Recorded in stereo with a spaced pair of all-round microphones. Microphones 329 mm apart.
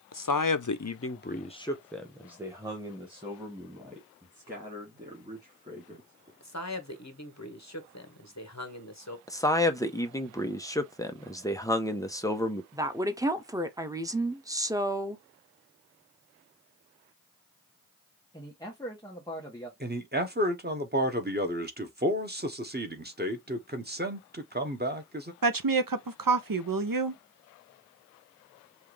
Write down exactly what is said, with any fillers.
A sigh of the evening breeze shook them as they hung in the silver moonlight and scattered their rich fragrance. Sigh of the evening breeze shook them as they hung in the silver. Sigh of the evening breeze shook them as they hung in the silver moon. That would account for it, I reasoned. So. Any effort on the part of the other. Any effort on the part of the others to force a seceding state to consent to come back is a. Fetch me a cup of coffee, will you?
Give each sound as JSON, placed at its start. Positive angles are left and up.
{"t": 0.1, "sound": "a man speaking", "side_deg": 75, "distance_m": 0.7}
{"t": 6.4, "sound": "a man speaking", "side_deg": 55, "distance_m": 1.2}
{"t": 9.3, "sound": "a man speaking", "side_deg": 10, "distance_m": 0.7}
{"t": 12.7, "sound": "a woman speaking", "side_deg": -10, "distance_m": 0.7}
{"t": 18.3, "sound": "a man speaking", "side_deg": 10, "distance_m": 1.0}
{"t": 19.8, "sound": "a man speaking", "side_deg": -30, "distance_m": 1.0}
{"t": 25.4, "sound": "a woman speaking", "side_deg": -85, "distance_m": 0.7}